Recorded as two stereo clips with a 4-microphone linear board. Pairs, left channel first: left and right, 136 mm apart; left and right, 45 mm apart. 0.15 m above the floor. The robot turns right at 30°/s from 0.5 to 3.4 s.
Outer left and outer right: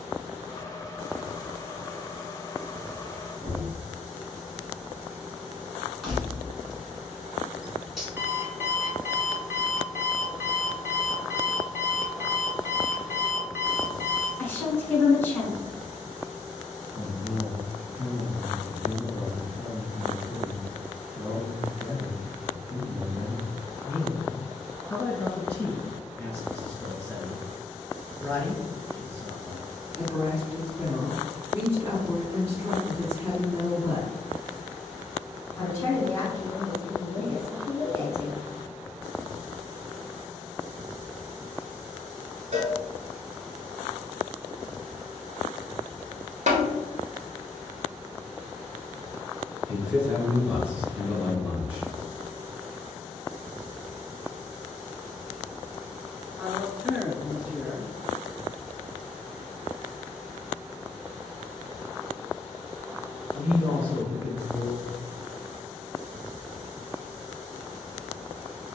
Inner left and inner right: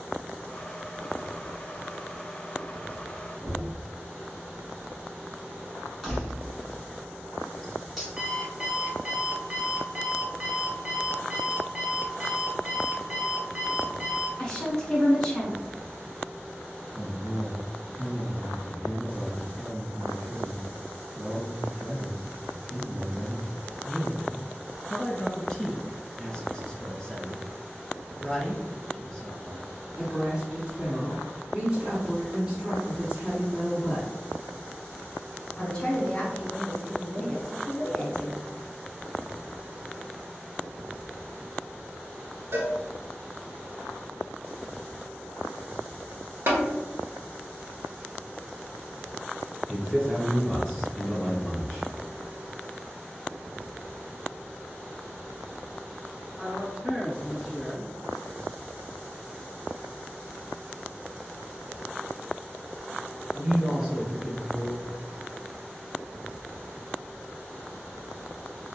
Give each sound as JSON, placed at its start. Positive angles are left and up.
{"t": 3.4, "sound": "knocking", "side_deg": -30, "distance_m": 1.2}
{"t": 6.0, "sound": "keys jangling", "side_deg": 0, "distance_m": 1.2}
{"t": 8.2, "sound": "an alarm clock", "side_deg": -15, "distance_m": 0.8}
{"t": 14.4, "sound": "a woman speaking", "side_deg": 15, "distance_m": 1.2}
{"t": 16.9, "sound": "a man speaking", "side_deg": -15, "distance_m": 1.1}
{"t": 23.8, "sound": "a man speaking", "side_deg": 10, "distance_m": 1.9}
{"t": 29.9, "sound": "a woman speaking", "side_deg": -20, "distance_m": 1.6}
{"t": 35.6, "sound": "a woman speaking", "side_deg": 20, "distance_m": 1.2}
{"t": 42.5, "sound": "a cowbell", "side_deg": -60, "distance_m": 0.8}
{"t": 46.5, "sound": "tapping", "side_deg": -55, "distance_m": 1.4}
{"t": 49.7, "sound": "a man speaking", "side_deg": -10, "distance_m": 1.9}
{"t": 56.4, "sound": "a man speaking", "side_deg": -15, "distance_m": 1.6}
{"t": 63.3, "sound": "a woman speaking", "side_deg": -10, "distance_m": 1.6}